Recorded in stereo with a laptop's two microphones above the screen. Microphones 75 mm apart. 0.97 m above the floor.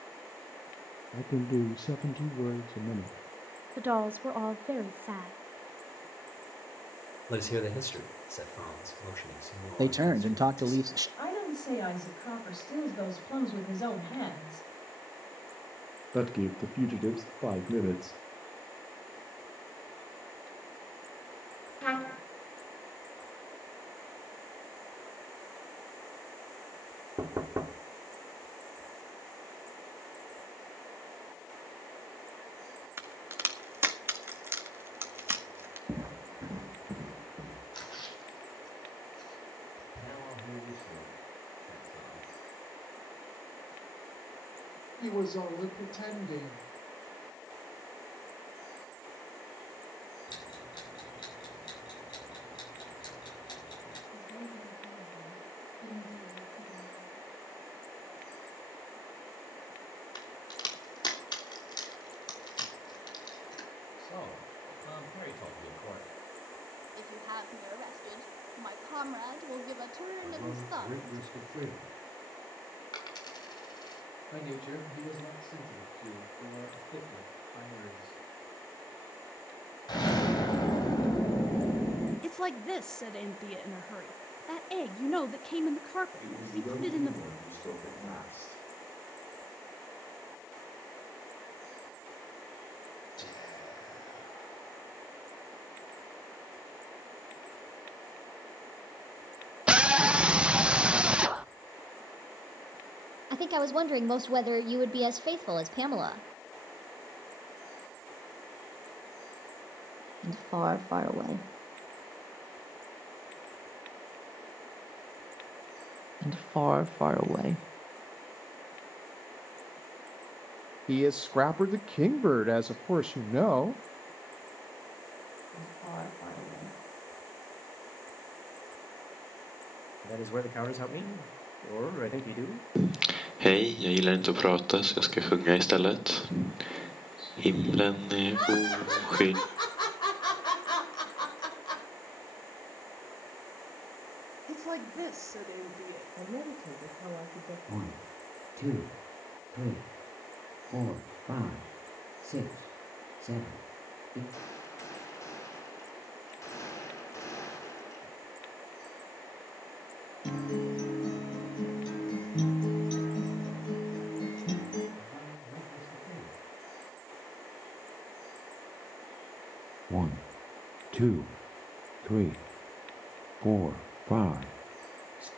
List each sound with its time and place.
1.1 s a man speaking: 65° left (ahead or behind), 0.7 m
3.8 s a woman speaking: 25° right (ahead or behind), 1.2 m
7.3 s a man speaking: 35° left (ahead or behind), 3.5 m
9.8 s a man speaking: 55° right (ahead or behind), 0.8 m
11.2 s a woman speaking: 60° left (ahead or behind), 5.5 m
16.1 s a man speaking: 5° right (ahead or behind), 1.0 m
21.8 s a trumpet: 15° left (ahead or behind), 0.9 m
27.2 s knocking: 45° right (ahead or behind), 2 m
33.0 s a crack: 35° right (ahead or behind), 1.8 m
35.9 s footsteps: 30° right (ahead or behind), 2.5 m; by 37.5 s 55° right (ahead or behind), 3.5 m
37.7 s a splash: 80° left, 8.5 m
40.0 s a man speaking: 65° left (ahead or behind), 6 m
45.0 s a woman speaking: 80° left, 4 m
50.3 s ticking: 75° left (ahead or behind), 7 m
54.1 s a woman speaking: 65° left (ahead or behind), 6.5 m
60.1 s a crack: 75° left (ahead or behind), 3 m
64.0 s a man speaking: 65° left (ahead or behind), 5 m
67.0 s a woman speaking: 65° right (ahead or behind), 1.7 m
70.2 s a man speaking: 70° right (ahead or behind), 3.5 m
72.9 s a dropped coin: 70° left (ahead or behind), 2.5 m
74.3 s a man speaking: 85° left, 10 m
79.9 s an explosion: 70° left (ahead or behind), 3.5 m
82.2 s a woman speaking: 5° left (ahead or behind), 0.8 m
86.2 s a man speaking: 30° left (ahead or behind), 5 m
93.2 s whispering: 75° left (ahead or behind), 5.5 m
99.7 s a scream: 15° right (ahead or behind), 0.8 m
103.3 s a woman speaking: 70° right (ahead or behind), 0.7 m
110.2 s a woman speaking: 55° right (ahead or behind), 1.0 m
116.2 s a woman speaking: 15° right (ahead or behind), 0.7 m
120.9 s a man speaking: 10° right (ahead or behind), 0.7 m
125.5 s a woman speaking: 80° left, 7 m
130.0 s a man speaking: 35° left (ahead or behind), 1.5 m
132.8 s singing: 10° right (ahead or behind), 1.6 m
138.3 s laughter: 80° left, 5.5 m
144.5 s a woman speaking: 45° right (ahead or behind), 2 m
146.2 s a woman speaking: 65° right (ahead or behind), 1.9 m
147.7 s a man speaking: 40° right (ahead or behind), 1.7 m
154.3 s a gunshot: 45° left (ahead or behind), 2.5 m
160.2 s a guitar: 85° left, 7 m
165.0 s a man speaking: 40° left (ahead or behind), 8.5 m
169.9 s a man speaking: 20° right (ahead or behind), 0.5 m